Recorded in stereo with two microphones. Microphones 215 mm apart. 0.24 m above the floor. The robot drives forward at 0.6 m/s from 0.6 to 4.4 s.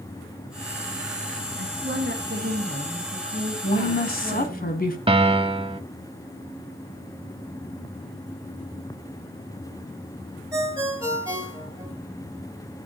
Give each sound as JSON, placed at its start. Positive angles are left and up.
{"t": 1.6, "sound": "a woman speaking", "side_deg": -50, "distance_m": 2.5}
{"t": 3.6, "sound": "a woman speaking", "side_deg": 50, "distance_m": 1.6}
{"t": 5.1, "sound": "a piano", "side_deg": -25, "distance_m": 0.7}
{"t": 10.5, "sound": "a ringtone", "side_deg": -15, "distance_m": 3.0}